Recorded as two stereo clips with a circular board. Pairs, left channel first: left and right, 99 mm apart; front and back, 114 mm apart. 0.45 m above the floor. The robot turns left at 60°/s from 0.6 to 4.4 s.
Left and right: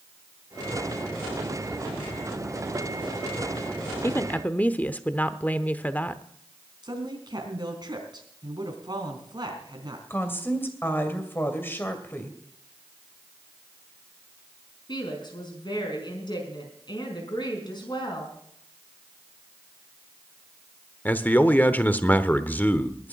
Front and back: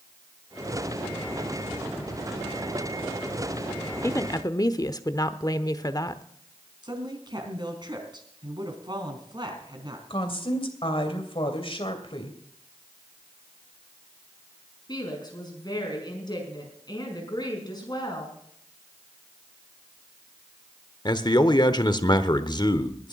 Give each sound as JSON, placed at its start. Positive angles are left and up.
{"t": 4.0, "sound": "a woman speaking", "azimuth_deg": 50, "distance_m": 0.9}
{"t": 6.8, "sound": "a woman speaking", "azimuth_deg": -130, "distance_m": 3.5}
{"t": 10.1, "sound": "a woman speaking", "azimuth_deg": 25, "distance_m": 2.5}
{"t": 14.9, "sound": "a woman speaking", "azimuth_deg": 50, "distance_m": 5.5}
{"t": 21.1, "sound": "a man speaking", "azimuth_deg": 25, "distance_m": 1.0}